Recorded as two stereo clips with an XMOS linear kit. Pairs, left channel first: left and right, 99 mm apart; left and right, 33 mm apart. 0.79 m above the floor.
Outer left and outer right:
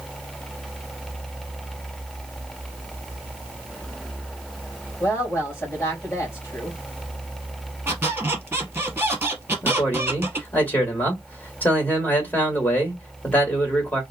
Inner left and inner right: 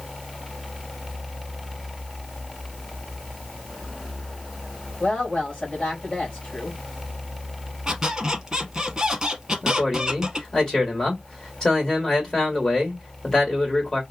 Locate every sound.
5.0 s a woman speaking: 25° left (ahead or behind), 3.5 m
7.9 s a squeak: 20° right (ahead or behind), 2.0 m
9.6 s a man speaking: 20° left (ahead or behind), 3 m